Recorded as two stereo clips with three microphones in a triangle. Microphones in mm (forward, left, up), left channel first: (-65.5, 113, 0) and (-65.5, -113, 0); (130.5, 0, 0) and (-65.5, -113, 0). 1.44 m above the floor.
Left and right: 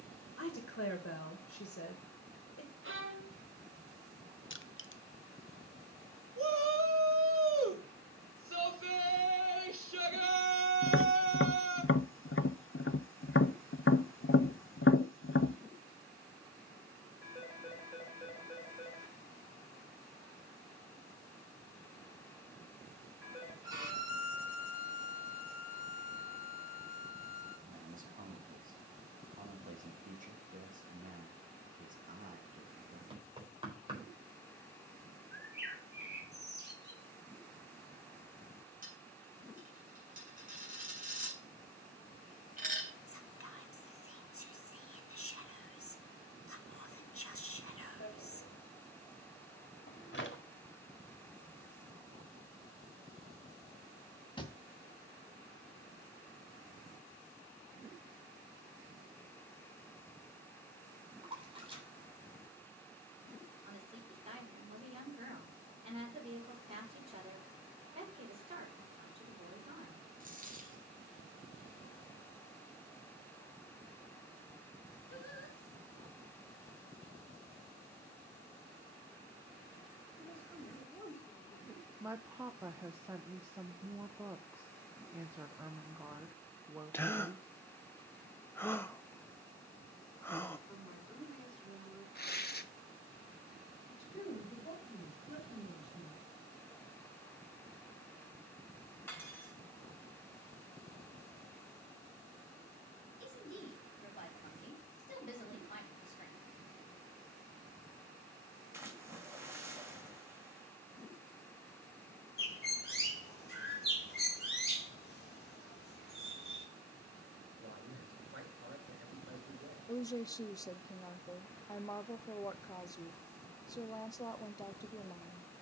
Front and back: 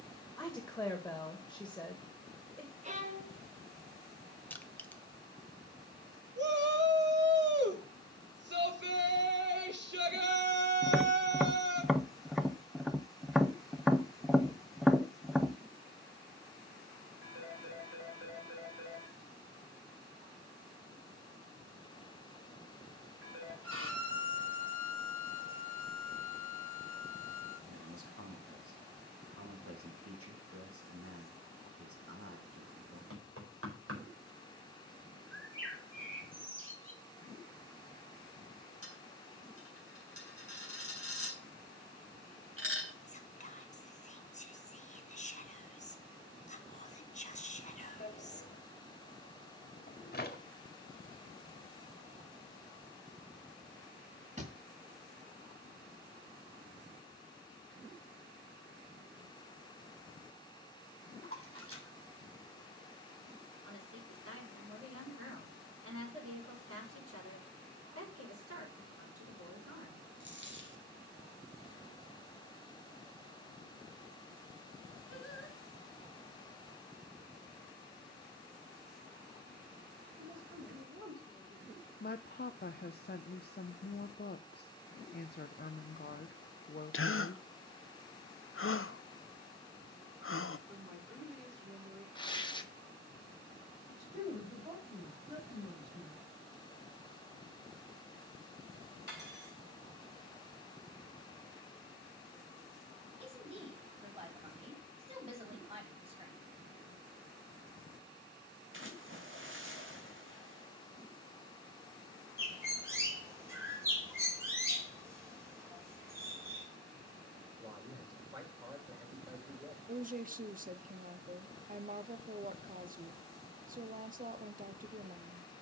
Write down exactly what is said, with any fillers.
I declare, Belle, she said. It... Woo! Sophie! Sugar! My papa has sent me some more books, answered Ermengarde woefully. From my earliest memory. Still, the button fascinates me. Yes, indeed, replied the monkey, still busily finding the string. O Jesu, said King Arthur, I marvel for what cause you. Sir Lancelot went out of your mind.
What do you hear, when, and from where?
0.4 s a woman speaking: 115° left, 1.7 m
2.8 s a violin: 95° right, 1.1 m
4.5 s crushing: 110° left, 0.8 m
6.4 s a shout: 110° right, 1.9 m
10.8 s tapping: 120° left, 0.5 m
17.2 s a phone ringing: 170° right, 5 m
23.6 s a violin: 165° right, 4 m
27.7 s a man speaking: 145° right, 2.5 m
33.1 s knocking: 160° right, 4 m
35.3 s a bird: 130° right, 4 m
38.8 s a dropped coin: 140° right, 3.5 m
43.1 s whispering: 85° left, 1.3 m
48.0 s a drawer: 70° left, 1.5 m
54.4 s a thud: 155° left, 2.5 m
61.2 s a splash: 155° right, 3 m
63.6 s a woman speaking: 155° right, 4.5 m
70.2 s a dropped coin: 135° right, 2.5 m
75.1 s singing: 130° right, 3.5 m
80.2 s a man speaking: 175° left, 4 m
82.0 s a woman speaking: 10° right, 0.6 m
86.9 s a gasp: 10° left, 0.5 m
90.7 s a woman speaking: straight behind, 4.5 m
92.2 s tearing paper: 90° left, 0.7 m
93.9 s a man speaking: 145° left, 4 m
99.1 s cutlery clinking: 170° left, 4 m
103.2 s a woman speaking: 145° left, 4 m
108.7 s a splash: 170° right, 1.6 m
112.4 s a bird: 130° left, 2.5 m
117.6 s a man speaking: 80° right, 3 m
119.9 s a woman speaking: 165° left, 0.6 m